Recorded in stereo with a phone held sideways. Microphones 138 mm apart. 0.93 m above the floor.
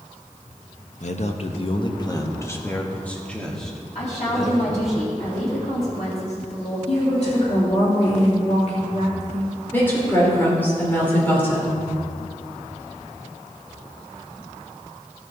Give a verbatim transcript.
I adopted the only plan which Spare could suggest. I shall do my duty and leave the consequences to the law. You took her warmly in rocket wrap. Mix with breadcrumbs and melted butter.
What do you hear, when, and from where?
1.0 s a man speaking: 60° left (ahead or behind), 0.9 m; by 5.0 s 5° right (ahead or behind), 2.5 m
4.0 s a woman speaking: 60° left (ahead or behind), 2.5 m
6.9 s a woman speaking: 50° left (ahead or behind), 2.5 m
9.7 s a woman speaking: 15° left (ahead or behind), 3 m